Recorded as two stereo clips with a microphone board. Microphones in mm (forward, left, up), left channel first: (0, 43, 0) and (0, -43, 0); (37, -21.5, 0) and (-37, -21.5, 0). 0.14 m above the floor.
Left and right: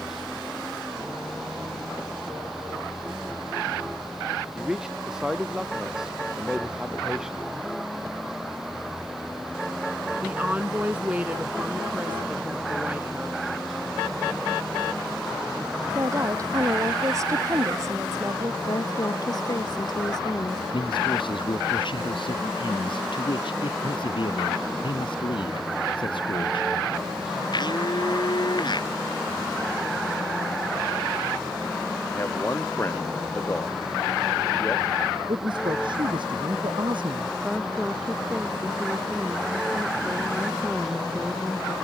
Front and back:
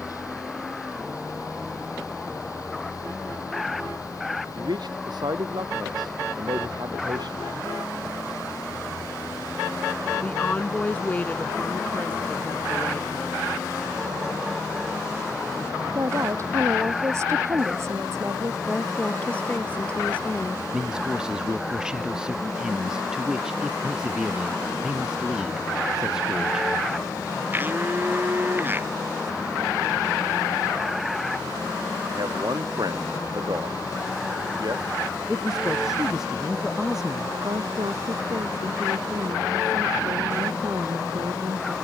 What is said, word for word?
You reached the side of Lockwood, the native habitation. The envoys waited upon the president of the White House. No doubt, Anna was stupendous in its lovely four fortress face into his own. These forces will foreshadow certain ends to which, if persevering, he must lead, said Scrooge. I have one friend, a dog. Yes? It was what she was doing for Ozma. Both girls put forth into his own.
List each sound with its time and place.
4.5 s a man speaking: 170° right
10.2 s a woman speaking: 40° right
15.9 s a woman speaking: 135° right
18.6 s a woman speaking: 70° left
20.7 s a man speaking: 100° left
27.5 s a blender: 120° left
32.1 s a man speaking: 150° left
35.3 s a woman speaking: 95° right
37.4 s a woman speaking: 170° right